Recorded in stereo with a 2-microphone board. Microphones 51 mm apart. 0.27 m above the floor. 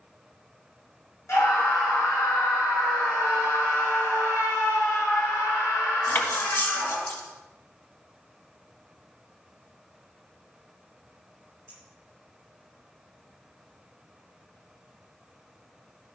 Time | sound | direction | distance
1.3 | a scream | 60° left (ahead or behind) | 4.5 m
6.1 | cutlery clinking | 45° left (ahead or behind) | 1.5 m
11.7 | a clink | 40° left (ahead or behind) | 5.5 m